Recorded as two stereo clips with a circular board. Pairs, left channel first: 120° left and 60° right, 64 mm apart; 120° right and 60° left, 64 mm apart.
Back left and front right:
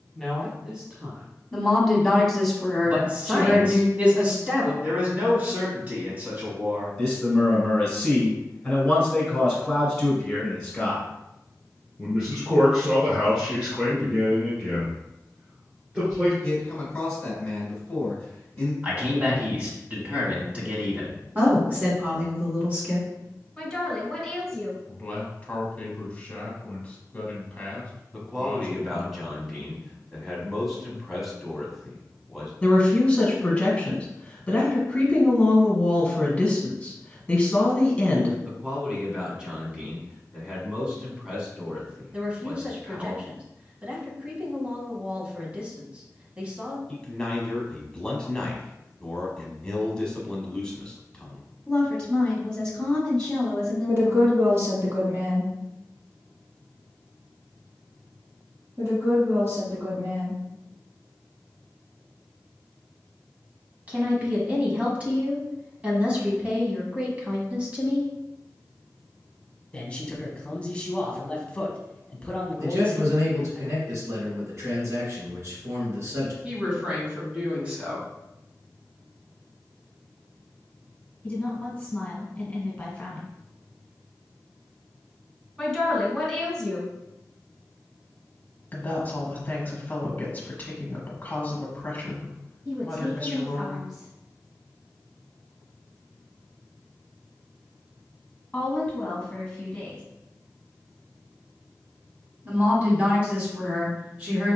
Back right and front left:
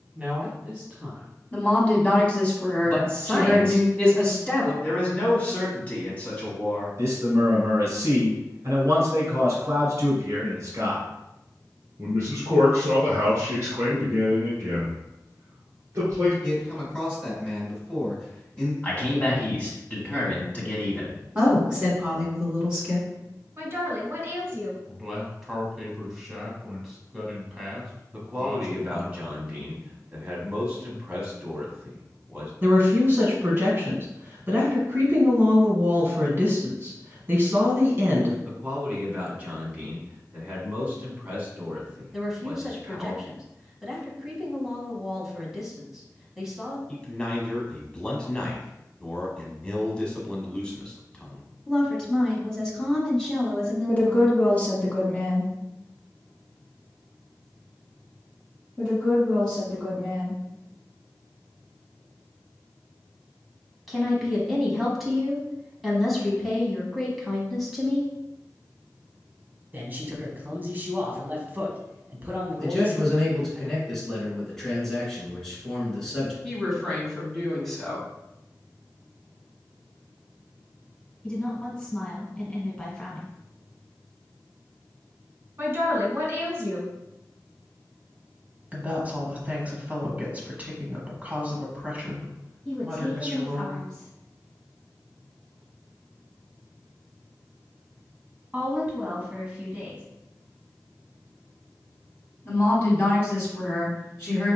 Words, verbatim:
Now, at this time, The mob did not exist for but science Jeremy. is established. There is no certainty in such a war. This the Muramura see, and at once they cause clouds to appear in the sky. When Missus Quark saw the house, she exclaimed again and again, "The place..." He had come across that man before. In I came back east, determined to get even. Oh, said Polly with a little skip. My darling, what ails you? A black tar papered shack went scudding past. The quality about John Dean that had most impressed Dorothy was there were few such projections, but after creeping along the wall for a distance, they saw the end of the quality about John Dean that had most impressed Dorothy. There were few such projections, but after creeping along the wall for a distance, they saw neither a blunt knife nor an ill-disciplined looseness of tongue. Lawford's mind was as calm and shallow as a mill pond. With a good will, said the good man. With a good will, said the good man. Can I be of any help to you, and thus repay your great kindness to me? Then she took her clumsy shoe off her left foot, and put on the gold... The judge was unable to connect this letter with the transaction which formed the subject. He refrained from doing so. He did not once smile, and ended by frowning. My darling, what ails you? And that's all the thanks a fellow gets for taking up a cause of oppression, he would muttered Mister Lorry. All went well for a few days. The mob did not exist for her. She heard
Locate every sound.
0.1 s a man speaking: 55° left, 1.0 m; by 1.2 s 10° right, 1.3 m
1.5 s a woman speaking: 160° right, 1.2 m
2.8 s a man speaking: 75° right, 1.4 m
4.8 s a man speaking: 75° right, 1.5 m
7.0 s a man speaking: 30° left, 1.7 m
12.0 s a man speaking: 15° left, 2 m
16.4 s a man speaking: 175° right, 1.7 m
18.8 s a man speaking: 80° right, 1.7 m
21.4 s a woman speaking: 10° right, 2.0 m
23.6 s a woman speaking: 40° left, 1.6 m
24.9 s a man speaking: 135° left, 1.1 m
28.1 s a man speaking: 25° left, 1.0 m
32.6 s a woman speaking: 65° left, 1.5 m
38.5 s a man speaking: 5° left, 1.5 m
42.1 s a woman speaking: 20° right, 1.1 m
46.9 s a man speaking: straight behind, 1.0 m
51.7 s a woman speaking: 170° left, 1.0 m
53.9 s a woman speaking: 65° right, 1.3 m
58.8 s a woman speaking: 30° right, 2.5 m
63.9 s a woman speaking: 30° right, 1.3 m
69.7 s a man speaking: 70° left, 1.1 m
72.6 s a man speaking: 40° right, 1.9 m
76.4 s a woman speaking: 45° right, 1.4 m
81.2 s a woman speaking: 175° left, 1.7 m
85.6 s a woman speaking: 35° left, 1.9 m
88.7 s a woman speaking: 100° left, 1.1 m
92.7 s a woman speaking: 45° right, 2 m
98.5 s a woman speaking: 85° left, 1.6 m
102.5 s a woman speaking: 85° right, 1.7 m